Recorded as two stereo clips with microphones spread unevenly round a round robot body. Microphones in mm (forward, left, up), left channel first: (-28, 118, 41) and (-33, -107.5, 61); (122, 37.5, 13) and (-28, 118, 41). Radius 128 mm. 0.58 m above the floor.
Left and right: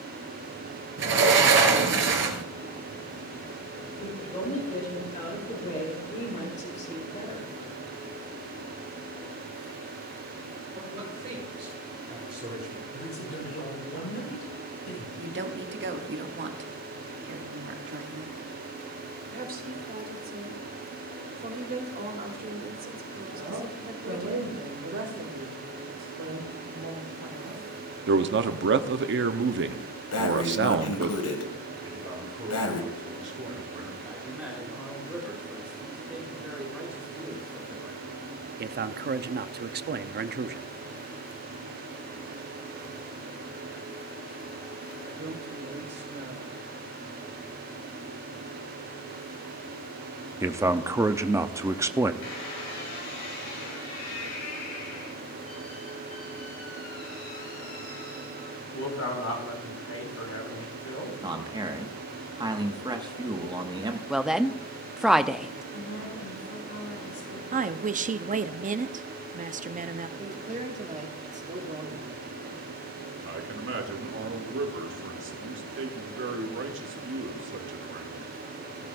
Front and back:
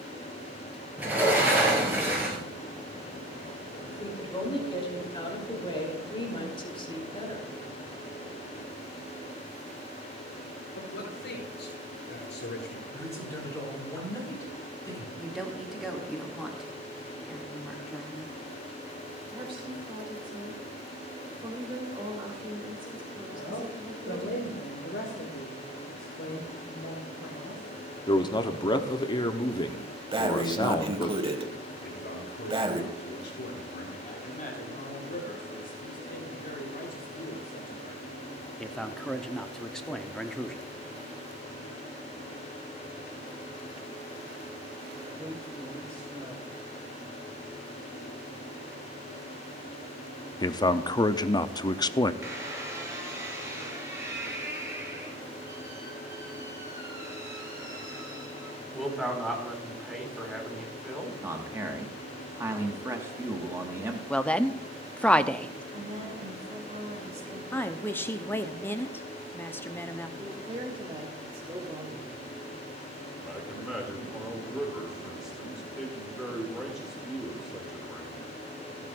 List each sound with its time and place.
1.0 s a sliding door: 125° right, 2.5 m
3.9 s a woman speaking: 30° left, 5 m
10.7 s a man speaking: 30° right, 7 m
12.9 s a man speaking: 45° left, 8.5 m
15.2 s a woman speaking: 110° right, 1.8 m
19.3 s a woman speaking: 140° right, 3 m
23.3 s a woman speaking: 60° right, 2.5 m
28.1 s a man speaking: 75° right, 0.9 m
30.1 s breathing: 90° left, 2.0 m
31.8 s a man speaking: 20° right, 5.5 m
34.0 s a man speaking: 5° right, 3 m
38.6 s a man speaking: 100° right, 0.7 m
45.0 s a man speaking: 130° right, 1.9 m
50.4 s a man speaking: 15° right, 0.6 m
52.2 s a squeak: 75° left, 8 m
58.7 s a man speaking: 60° left, 4.5 m
61.2 s a man speaking: 135° right, 1.2 m
64.1 s a woman speaking: 5° left, 0.6 m
65.7 s a woman speaking: 105° left, 8 m
67.5 s a woman speaking: 75° right, 0.7 m
70.2 s a man speaking: 145° right, 1.6 m
73.2 s a man speaking: 115° right, 2 m